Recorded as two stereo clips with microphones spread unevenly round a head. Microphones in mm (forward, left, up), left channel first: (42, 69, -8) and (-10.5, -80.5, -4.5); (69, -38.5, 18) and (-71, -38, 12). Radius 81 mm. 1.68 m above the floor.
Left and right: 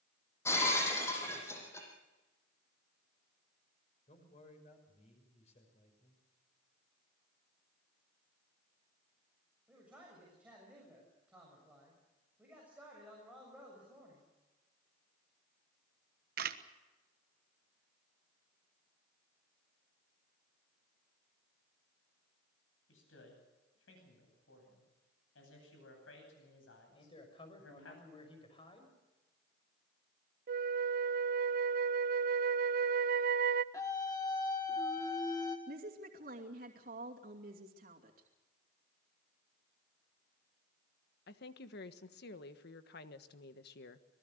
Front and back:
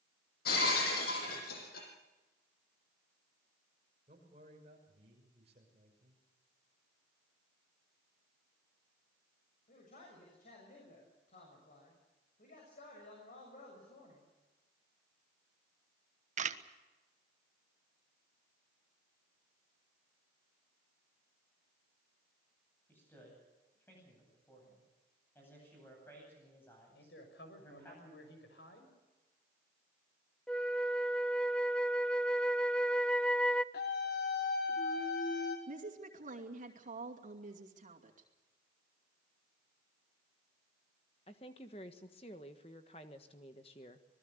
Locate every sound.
0.5 s breaking glass: 5° right, 5.5 m
4.1 s a man speaking: 125° left, 6 m
9.7 s a man speaking: 25° right, 7 m
16.4 s a camera shutter: 145° right, 1.2 m
22.9 s a man speaking: 80° left, 10 m
26.9 s a man speaking: 10° left, 6.5 m
30.5 s a flute: 85° right, 0.6 m
33.7 s a scream: straight ahead, 1.2 m
35.7 s a woman speaking: 150° right, 2.5 m
41.3 s a woman speaking: 55° left, 1.4 m